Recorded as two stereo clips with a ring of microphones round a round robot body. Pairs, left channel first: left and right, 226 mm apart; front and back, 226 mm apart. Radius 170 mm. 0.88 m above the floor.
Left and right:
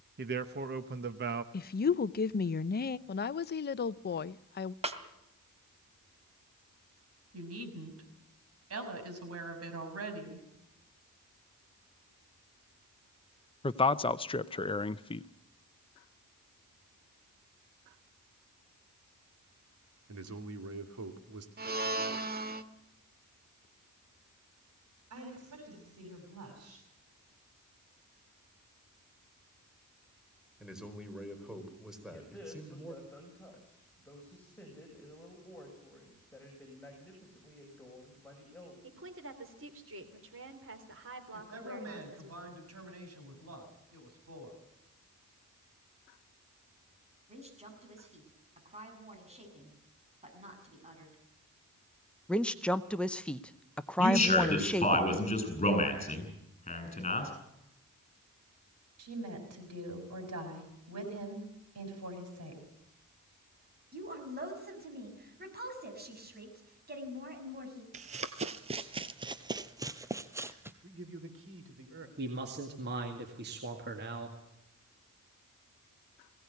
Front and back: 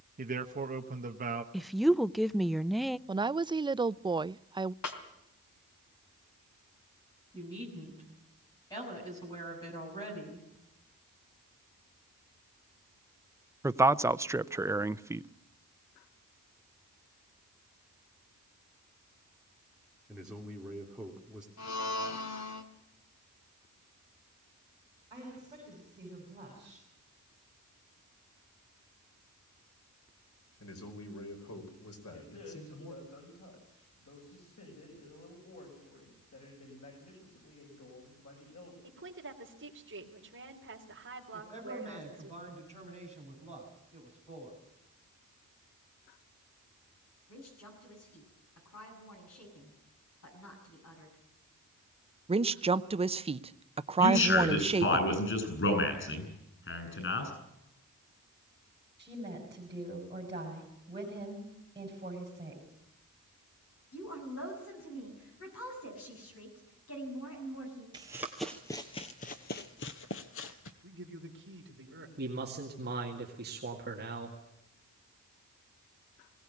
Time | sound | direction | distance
0.2 | a man speaking | 130° right | 0.8 m
1.5 | a woman speaking | 90° left | 0.6 m
3.1 | a woman speaking | 110° left | 0.5 m
4.8 | a snare drum | 25° right | 2.5 m
7.3 | a woman speaking | 80° right | 6 m
13.6 | a man speaking | 115° left | 0.7 m
20.1 | a man speaking | 90° right | 2.5 m
21.6 | a blender | 40° right | 1.2 m
25.1 | a woman speaking | 100° right | 7 m
30.6 | a man speaking | 5° right | 5 m
32.1 | a man speaking | 10° left | 6.5 m
38.8 | a woman speaking | 135° right | 3.5 m
41.3 | a man speaking | 75° right | 8.5 m
47.3 | a woman speaking | 30° right | 8.5 m
52.3 | a woman speaking | 170° left | 0.7 m
54.0 | a man speaking | 30° left | 9 m
59.0 | a woman speaking | 100° right | 7 m
63.9 | a woman speaking | 45° right | 6.5 m
67.9 | running footsteps | 120° right | 0.9 m
70.8 | a man speaking | 130° right | 4 m
72.2 | a man speaking | 135° right | 2 m